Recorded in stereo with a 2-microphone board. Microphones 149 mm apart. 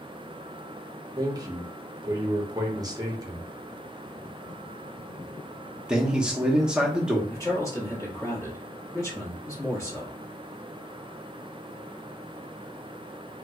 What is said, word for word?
Thank you, though you were quite mistaken. Then he slid inside the door. If Charleston had been crowded, Richmond was more so.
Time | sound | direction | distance
1.2 | a man speaking | 25° right (ahead or behind) | 0.9 m
5.9 | a man speaking | 5° right (ahead or behind) | 0.7 m
7.3 | a man speaking | 20° left (ahead or behind) | 1.4 m